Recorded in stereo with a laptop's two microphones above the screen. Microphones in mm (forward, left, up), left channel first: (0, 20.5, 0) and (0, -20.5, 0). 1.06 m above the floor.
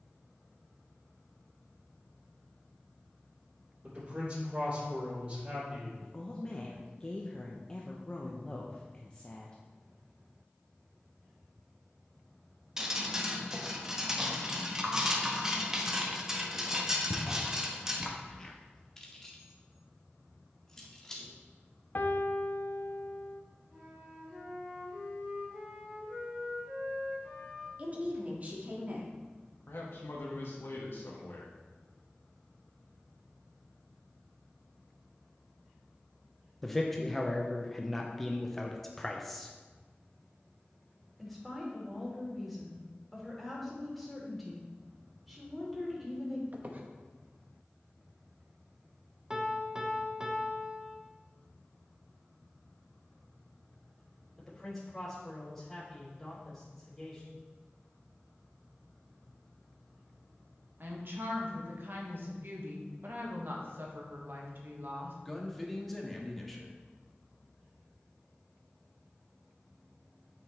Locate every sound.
3.8 s a man speaking: 30° right (ahead or behind), 3.5 m
6.0 s a woman speaking: 25° left (ahead or behind), 0.6 m
12.8 s dripping: 15° right (ahead or behind), 1.2 m
17.1 s footsteps: 20° left (ahead or behind), 1.7 m; by 18.9 s 15° left (ahead or behind), 1.1 m
19.0 s keys jangling: 15° left (ahead or behind), 1.5 m
21.9 s a piano: 50° left (ahead or behind), 0.6 m
23.7 s a flute: centre (ahead or behind), 3.5 m
27.8 s a woman speaking: 35° right (ahead or behind), 1.7 m
29.7 s a man speaking: 65° left (ahead or behind), 1.8 m
36.6 s a man speaking: 5° left (ahead or behind), 0.8 m
41.2 s a woman speaking: centre (ahead or behind), 3 m
46.5 s a squeak: 45° right (ahead or behind), 1.0 m
49.3 s a piano: 15° right (ahead or behind), 0.6 m
54.4 s a man speaking: 5° left (ahead or behind), 3 m
60.8 s a woman speaking: 60° right (ahead or behind), 1.4 m
65.2 s a man speaking: 5° left (ahead or behind), 1.6 m